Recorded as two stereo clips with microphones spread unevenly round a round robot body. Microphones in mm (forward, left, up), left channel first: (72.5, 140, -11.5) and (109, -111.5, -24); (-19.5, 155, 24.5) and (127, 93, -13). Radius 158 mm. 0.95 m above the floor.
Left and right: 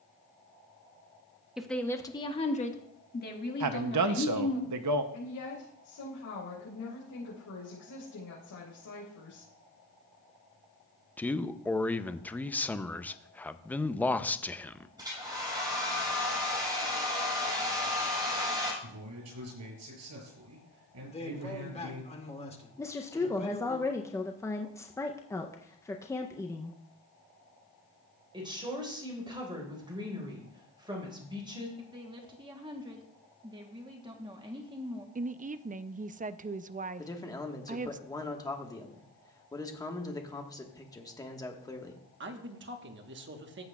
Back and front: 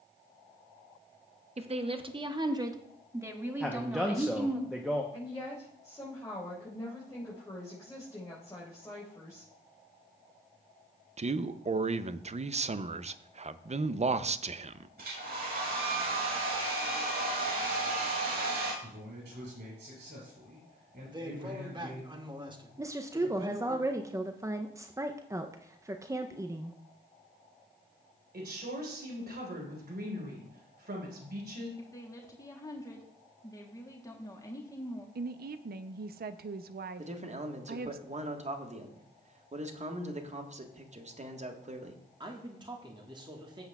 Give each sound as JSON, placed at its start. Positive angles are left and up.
{"t": 1.6, "sound": "a woman speaking", "azimuth_deg": 5, "distance_m": 1.1}
{"t": 3.6, "sound": "a man speaking", "azimuth_deg": -110, "distance_m": 0.6}
{"t": 5.1, "sound": "a woman speaking", "azimuth_deg": 85, "distance_m": 4.5}
{"t": 11.2, "sound": "a man speaking", "azimuth_deg": 15, "distance_m": 0.6}
{"t": 15.0, "sound": "a hair dryer", "azimuth_deg": -10, "distance_m": 5.5}
{"t": 18.8, "sound": "a man speaking", "azimuth_deg": -70, "distance_m": 6.0}
{"t": 21.0, "sound": "a man speaking", "azimuth_deg": 35, "distance_m": 2.0}
{"t": 22.8, "sound": "a woman speaking", "azimuth_deg": 20, "distance_m": 0.6}
{"t": 28.3, "sound": "a woman speaking", "azimuth_deg": -10, "distance_m": 4.5}
{"t": 31.8, "sound": "a woman speaking", "azimuth_deg": -125, "distance_m": 0.9}
{"t": 35.1, "sound": "a woman speaking", "azimuth_deg": -20, "distance_m": 0.5}
{"t": 37.0, "sound": "a man speaking", "azimuth_deg": 20, "distance_m": 1.5}
{"t": 42.2, "sound": "a man speaking", "azimuth_deg": -65, "distance_m": 1.1}